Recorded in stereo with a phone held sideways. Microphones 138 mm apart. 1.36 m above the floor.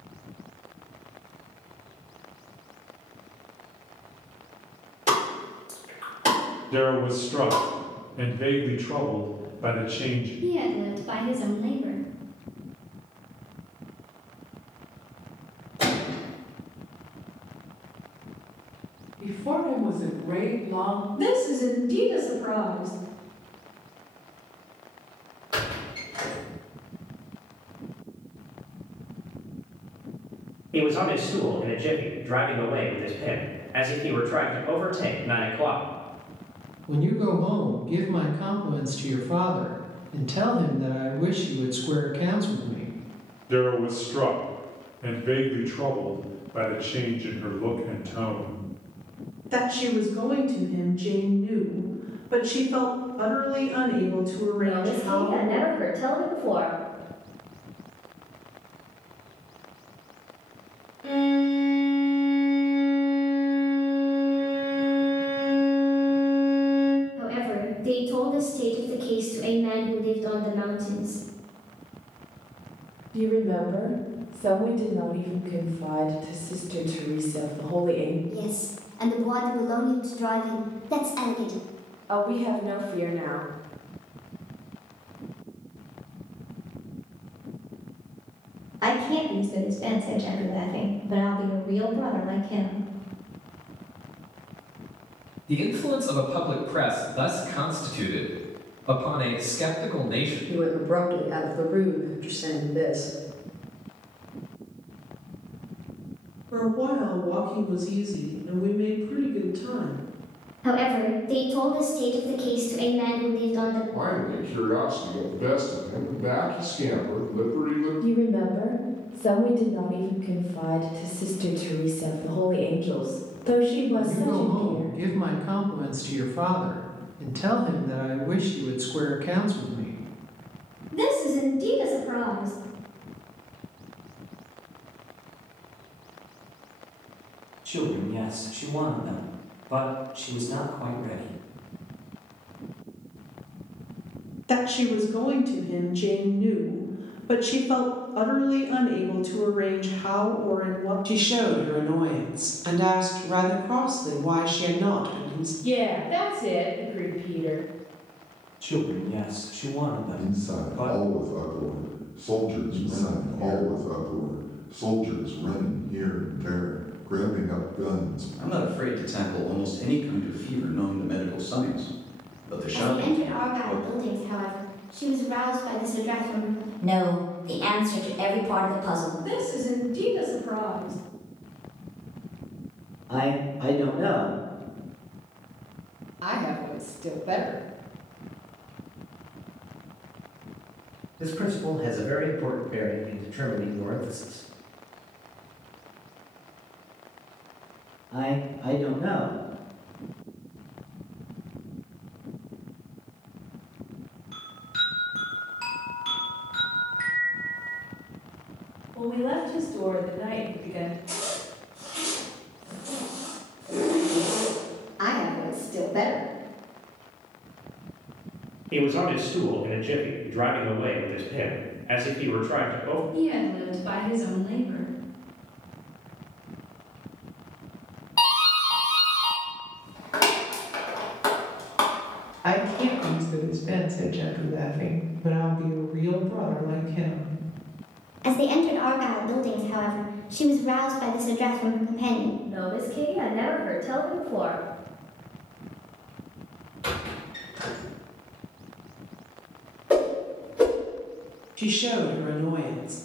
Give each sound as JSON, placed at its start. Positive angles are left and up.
{"t": 5.1, "sound": "a pop", "side_deg": -60, "distance_m": 1.5}
{"t": 6.7, "sound": "a man speaking", "side_deg": -20, "distance_m": 0.6}
{"t": 10.4, "sound": "a woman speaking", "side_deg": -50, "distance_m": 0.7}
{"t": 15.8, "sound": "a gunshot", "side_deg": -45, "distance_m": 1.4}
{"t": 19.2, "sound": "a woman speaking", "side_deg": -75, "distance_m": 1.2}
{"t": 21.1, "sound": "a woman speaking", "side_deg": -75, "distance_m": 1.6}
{"t": 25.5, "sound": "a squeak", "side_deg": -35, "distance_m": 1.1}
{"t": 30.7, "sound": "a man speaking", "side_deg": -20, "distance_m": 0.7}
{"t": 36.9, "sound": "a woman speaking", "side_deg": -50, "distance_m": 0.6}
{"t": 43.5, "sound": "a man speaking", "side_deg": -20, "distance_m": 1.1}
{"t": 49.5, "sound": "a woman speaking", "side_deg": -75, "distance_m": 1.1}
{"t": 54.6, "sound": "a woman speaking", "side_deg": -60, "distance_m": 0.8}
{"t": 61.0, "sound": "a violin", "side_deg": -40, "distance_m": 0.8}
{"t": 67.2, "sound": "a woman speaking", "side_deg": -60, "distance_m": 1.3}
{"t": 73.1, "sound": "a woman speaking", "side_deg": -65, "distance_m": 1.0}
{"t": 78.3, "sound": "a woman speaking", "side_deg": 30, "distance_m": 0.6}
{"t": 82.1, "sound": "a woman speaking", "side_deg": -40, "distance_m": 0.6}
{"t": 88.8, "sound": "a woman speaking", "side_deg": -30, "distance_m": 1.1}
{"t": 95.5, "sound": "a man speaking", "side_deg": -60, "distance_m": 1.6}
{"t": 100.5, "sound": "a woman speaking", "side_deg": -20, "distance_m": 0.6}
{"t": 106.5, "sound": "a woman speaking", "side_deg": -65, "distance_m": 1.4}
{"t": 110.6, "sound": "a woman speaking", "side_deg": -5, "distance_m": 0.9}
{"t": 113.9, "sound": "a man speaking", "side_deg": -80, "distance_m": 1.0}
{"t": 118.0, "sound": "a woman speaking", "side_deg": 70, "distance_m": 0.5}
{"t": 124.0, "sound": "a woman speaking", "side_deg": -15, "distance_m": 0.5}
{"t": 130.9, "sound": "a woman speaking", "side_deg": -55, "distance_m": 1.5}
{"t": 137.7, "sound": "a man speaking", "side_deg": -60, "distance_m": 0.9}
{"t": 144.5, "sound": "a woman speaking", "side_deg": 50, "distance_m": 0.5}
{"t": 151.1, "sound": "a woman speaking", "side_deg": -30, "distance_m": 0.6}
{"t": 155.6, "sound": "a woman speaking", "side_deg": 55, "distance_m": 0.8}
{"t": 158.6, "sound": "a man speaking", "side_deg": 40, "distance_m": 0.6}
{"t": 160.1, "sound": "a man speaking", "side_deg": -50, "distance_m": 1.1}
{"t": 162.7, "sound": "a man speaking", "side_deg": -45, "distance_m": 0.9}
{"t": 168.4, "sound": "a man speaking", "side_deg": 10, "distance_m": 0.9}
{"t": 172.7, "sound": "a woman speaking", "side_deg": -45, "distance_m": 1.0}
{"t": 176.8, "sound": "a woman speaking", "side_deg": -20, "distance_m": 1.3}
{"t": 179.2, "sound": "a woman speaking", "side_deg": -30, "distance_m": 1.3}
{"t": 183.1, "sound": "a man speaking", "side_deg": -20, "distance_m": 1.2}
{"t": 186.2, "sound": "a woman speaking", "side_deg": -50, "distance_m": 0.5}
{"t": 191.2, "sound": "a man speaking", "side_deg": -70, "distance_m": 1.8}
{"t": 198.1, "sound": "a man speaking", "side_deg": -10, "distance_m": 1.4}
{"t": 204.3, "sound": "a chime", "side_deg": 0, "distance_m": 1.5}
{"t": 208.9, "sound": "a woman speaking", "side_deg": -65, "distance_m": 1.5}
{"t": 211.1, "sound": "a zipper", "side_deg": -50, "distance_m": 1.1}
{"t": 215.0, "sound": "a woman speaking", "side_deg": -30, "distance_m": 0.9}
{"t": 218.7, "sound": "a man speaking", "side_deg": -60, "distance_m": 0.7}
{"t": 223.1, "sound": "a woman speaking", "side_deg": -70, "distance_m": 1.6}
{"t": 228.2, "sound": "a doorbell", "side_deg": 25, "distance_m": 0.6}
{"t": 232.4, "sound": "a woman speaking", "side_deg": -20, "distance_m": 1.3}
{"t": 238.2, "sound": "a woman speaking", "side_deg": 60, "distance_m": 0.5}
{"t": 242.4, "sound": "a woman speaking", "side_deg": -15, "distance_m": 1.3}
{"t": 246.8, "sound": "a squeak", "side_deg": -40, "distance_m": 1.5}
{"t": 249.9, "sound": "a whoosh", "side_deg": -10, "distance_m": 0.8}
{"t": 251.6, "sound": "a woman speaking", "side_deg": -70, "distance_m": 0.6}